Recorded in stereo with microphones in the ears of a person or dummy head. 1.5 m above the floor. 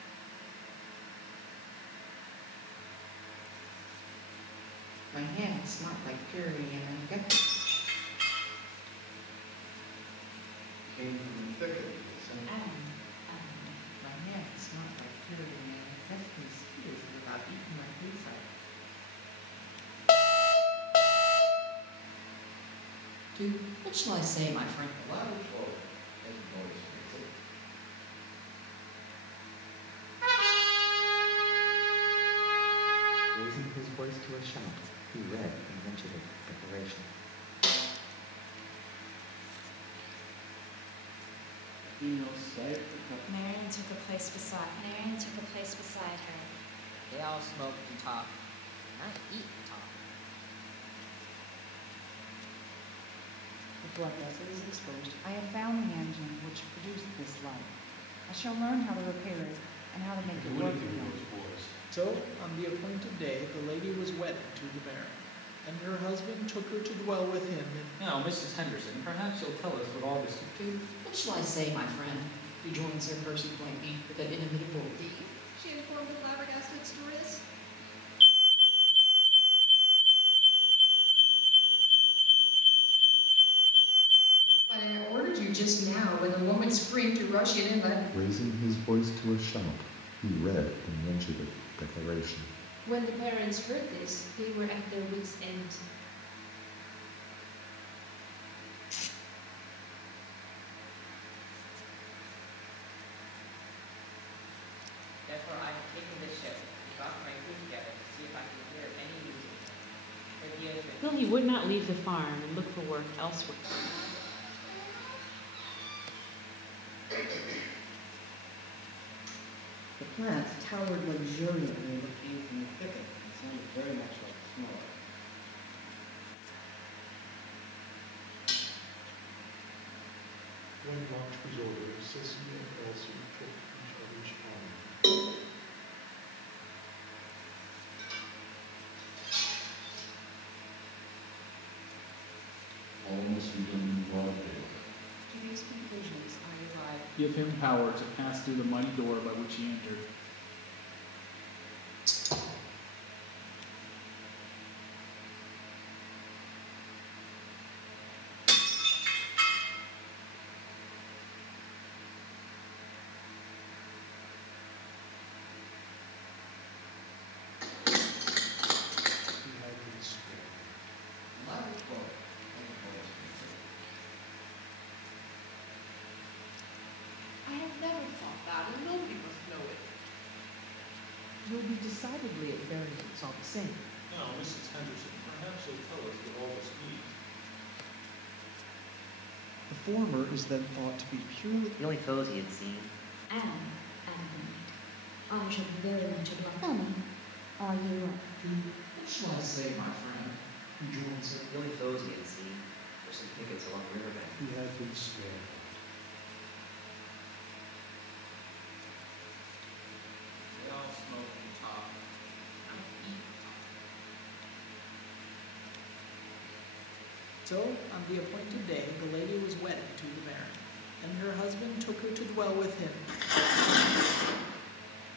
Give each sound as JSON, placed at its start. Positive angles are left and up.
{"t": 5.1, "sound": "a woman speaking", "side_deg": -45, "distance_m": 1.9}
{"t": 7.3, "sound": "dishes clattering", "side_deg": -35, "distance_m": 2.0}
{"t": 10.9, "sound": "a man speaking", "side_deg": -75, "distance_m": 3.0}
{"t": 12.5, "sound": "a woman speaking", "side_deg": -35, "distance_m": 2.0}
{"t": 14.0, "sound": "a woman speaking", "side_deg": 75, "distance_m": 0.8}
{"t": 20.1, "sound": "an alarm", "side_deg": 50, "distance_m": 0.8}
{"t": 23.4, "sound": "a woman speaking", "side_deg": -45, "distance_m": 1.1}
{"t": 25.0, "sound": "a man speaking", "side_deg": -85, "distance_m": 3.5}
{"t": 30.2, "sound": "a trumpet", "side_deg": -65, "distance_m": 1.7}
{"t": 33.3, "sound": "a man speaking", "side_deg": 5, "distance_m": 0.7}
{"t": 37.6, "sound": "a snare drum", "side_deg": 5, "distance_m": 1.7}
{"t": 41.9, "sound": "a man speaking", "side_deg": -35, "distance_m": 0.7}
{"t": 43.3, "sound": "a woman speaking", "side_deg": 80, "distance_m": 0.9}
{"t": 44.8, "sound": "a woman speaking", "side_deg": -55, "distance_m": 0.8}
{"t": 47.1, "sound": "a man speaking", "side_deg": -15, "distance_m": 0.7}
{"t": 53.8, "sound": "a woman speaking", "side_deg": -35, "distance_m": 1.0}
{"t": 55.2, "sound": "a woman speaking", "side_deg": -5, "distance_m": 0.7}
{"t": 60.2, "sound": "a man speaking", "side_deg": 0, "distance_m": 1.1}
{"t": 61.9, "sound": "a man speaking", "side_deg": -5, "distance_m": 0.7}
{"t": 68.0, "sound": "a man speaking", "side_deg": -5, "distance_m": 1.1}
{"t": 70.5, "sound": "a woman speaking", "side_deg": 0, "distance_m": 2.0}
{"t": 75.0, "sound": "a woman speaking", "side_deg": -65, "distance_m": 1.2}
{"t": 78.2, "sound": "a fire alarm", "side_deg": -5, "distance_m": 1.8}
{"t": 84.7, "sound": "a woman speaking", "side_deg": 55, "distance_m": 1.8}
{"t": 88.1, "sound": "a man speaking", "side_deg": 20, "distance_m": 0.7}
{"t": 92.9, "sound": "a woman speaking", "side_deg": -55, "distance_m": 1.5}
{"t": 98.9, "sound": "tape being pulled", "side_deg": 40, "distance_m": 0.5}
{"t": 105.3, "sound": "a man speaking", "side_deg": -20, "distance_m": 2.5}
{"t": 111.0, "sound": "a woman speaking", "side_deg": 10, "distance_m": 0.8}
{"t": 113.6, "sound": "a cupboard door", "side_deg": -75, "distance_m": 3.0}
{"t": 117.1, "sound": "throat clearing", "side_deg": -50, "distance_m": 3.0}
{"t": 120.0, "sound": "a woman speaking", "side_deg": 10, "distance_m": 0.7}
{"t": 122.2, "sound": "a man speaking", "side_deg": 40, "distance_m": 0.9}
{"t": 128.5, "sound": "dishes clattering", "side_deg": 30, "distance_m": 1.7}
{"t": 130.8, "sound": "a man speaking", "side_deg": -80, "distance_m": 1.3}
{"t": 135.0, "sound": "a cowbell", "side_deg": -15, "distance_m": 0.5}
{"t": 138.0, "sound": "dishes clattering", "side_deg": -35, "distance_m": 3.0}
{"t": 143.0, "sound": "a man speaking", "side_deg": -45, "distance_m": 2.0}
{"t": 145.3, "sound": "a woman speaking", "side_deg": -80, "distance_m": 0.9}
{"t": 147.2, "sound": "a man speaking", "side_deg": 50, "distance_m": 0.6}
{"t": 152.1, "sound": "a gunshot", "side_deg": -15, "distance_m": 0.7}
{"t": 158.5, "sound": "dishes clattering", "side_deg": -75, "distance_m": 2.5}
{"t": 167.6, "sound": "a bell", "side_deg": -5, "distance_m": 0.8}
{"t": 169.4, "sound": "a man speaking", "side_deg": -30, "distance_m": 1.0}
{"t": 171.3, "sound": "a man speaking", "side_deg": -45, "distance_m": 3.0}
{"t": 177.5, "sound": "a woman speaking", "side_deg": 45, "distance_m": 1.3}
{"t": 181.4, "sound": "a woman speaking", "side_deg": -10, "distance_m": 0.6}
{"t": 184.1, "sound": "a man speaking", "side_deg": -25, "distance_m": 1.7}
{"t": 189.7, "sound": "a man speaking", "side_deg": -55, "distance_m": 0.6}
{"t": 191.8, "sound": "a man speaking", "side_deg": 20, "distance_m": 0.5}
{"t": 193.3, "sound": "a woman speaking", "side_deg": 50, "distance_m": 1.5}
{"t": 196.6, "sound": "a woman speaking", "side_deg": -15, "distance_m": 0.8}
{"t": 198.4, "sound": "a woman speaking", "side_deg": -65, "distance_m": 1.0}
{"t": 201.5, "sound": "a man speaking", "side_deg": -30, "distance_m": 1.4}
{"t": 204.4, "sound": "a man speaking", "side_deg": -25, "distance_m": 0.7}
{"t": 210.6, "sound": "a man speaking", "side_deg": -70, "distance_m": 1.3}
{"t": 217.5, "sound": "a man speaking", "side_deg": 65, "distance_m": 0.7}
{"t": 223.1, "sound": "tearing paper", "side_deg": 75, "distance_m": 0.8}